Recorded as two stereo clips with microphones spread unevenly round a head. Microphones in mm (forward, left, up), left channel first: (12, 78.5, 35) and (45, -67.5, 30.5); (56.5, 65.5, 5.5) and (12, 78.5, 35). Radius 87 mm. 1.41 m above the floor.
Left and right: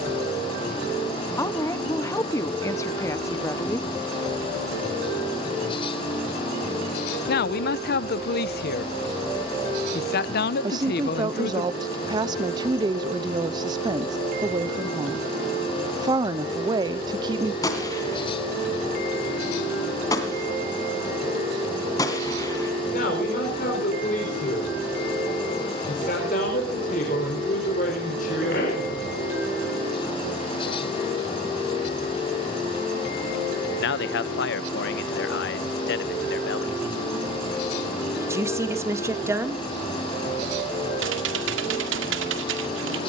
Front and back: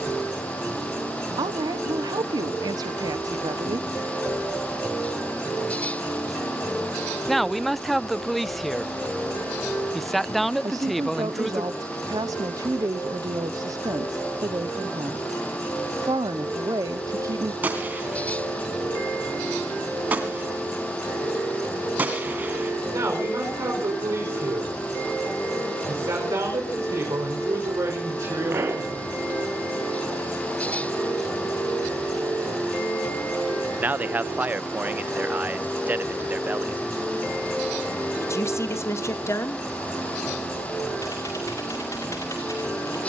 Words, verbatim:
All right, we'll help you, answered Patsy readily. Now we must have the police here. He sat down at the table and drew the... to pass my two days' ordeal of suspense away from home, far enough away to keep me... Now we must have the police here. He sat down at the table and drew the writing material. Now they have fire pouring into their eyes instead of into their bellies. Did you see this mischief done?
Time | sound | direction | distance
1.4 | a woman speaking | 175° left | 1.0 m
7.3 | a man speaking | 80° left | 0.7 m
10.6 | a woman speaking | 140° right | 0.6 m
17.6 | a gunshot | 170° left | 2 m
22.9 | a man speaking | 150° left | 5 m
28.5 | a pop | 145° left | 5.5 m
33.8 | a man speaking | 100° left | 0.7 m
38.2 | a woman speaking | 5° right | 2.5 m
41.0 | typing on a keyboard | 95° right | 2.0 m